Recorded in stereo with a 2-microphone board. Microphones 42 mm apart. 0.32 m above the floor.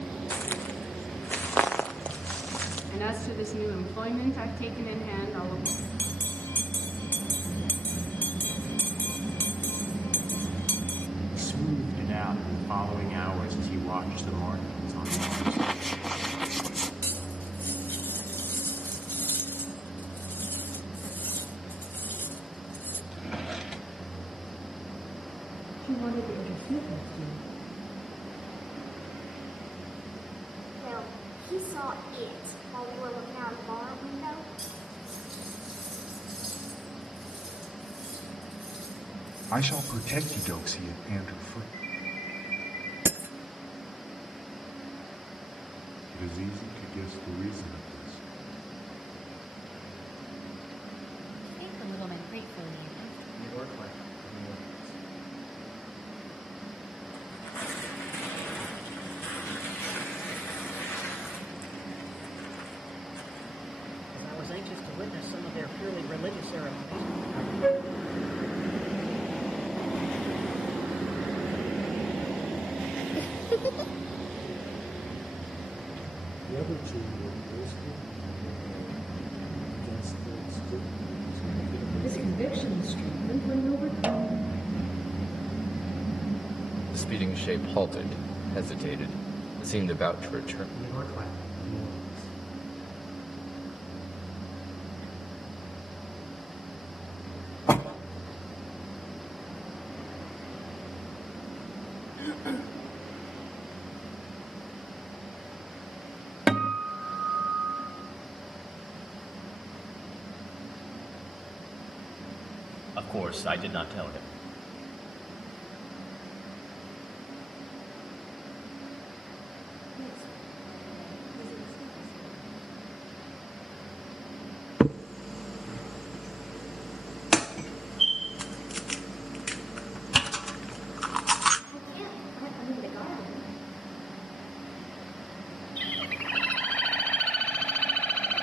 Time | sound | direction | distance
0.3 | footsteps | 50° left (ahead or behind) | 1.2 m
2.9 | a woman speaking | 50° left (ahead or behind) | 3.5 m
5.7 | a bell | 50° left (ahead or behind) | 0.7 m
11.3 | a man speaking | 35° right (ahead or behind) | 3 m
15.1 | a squeak | 10° left (ahead or behind) | 1.0 m
17.0 | cutlery clinking | 55° left (ahead or behind) | 0.8 m
23.1 | a drawer | 10° right (ahead or behind) | 1.3 m
25.8 | a woman speaking | 40° left (ahead or behind) | 3 m
30.8 | a woman speaking | 35° right (ahead or behind) | 4.5 m
34.6 | cutlery clinking | 10° right (ahead or behind) | 8 m
39.5 | a man speaking | 35° left (ahead or behind) | 2 m
41.7 | an alarm | 75° left (ahead or behind) | 9.5 m
43.0 | breaking glass | 65° right (ahead or behind) | 1.1 m
46.1 | a man speaking | 25° right (ahead or behind) | 3.5 m
51.5 | a woman speaking | 50° left (ahead or behind) | 2 m
53.4 | a man speaking | 55° left (ahead or behind) | 4 m
57.1 | tearing paper | 85° left | 5.5 m
64.1 | a man speaking | 35° right (ahead or behind) | 1.2 m
67.6 | a flute | 10° left (ahead or behind) | 0.9 m
73.2 | a giggle | 50° left (ahead or behind) | 0.7 m
76.4 | a man speaking | 85° left | 9 m
82.0 | a woman speaking | 30° left (ahead or behind) | 5.5 m
84.0 | a snare drum | 30° right (ahead or behind) | 0.9 m
86.9 | a man speaking | 25° left (ahead or behind) | 1.1 m
90.8 | a man speaking | 15° left (ahead or behind) | 3.5 m
97.7 | a door slam | 70° left (ahead or behind) | 1.7 m
102.2 | throat clearing | 65° left (ahead or behind) | 0.9 m
106.5 | a guitar | 5° right (ahead or behind) | 1.2 m
113.0 | a man speaking | 10° right (ahead or behind) | 2.0 m
119.9 | a woman speaking | 75° left (ahead or behind) | 8 m
124.8 | a crack | centre (ahead or behind) | 0.6 m
131.7 | a woman speaking | 65° left (ahead or behind) | 5.5 m
135.8 | a bird | 40° left (ahead or behind) | 1.2 m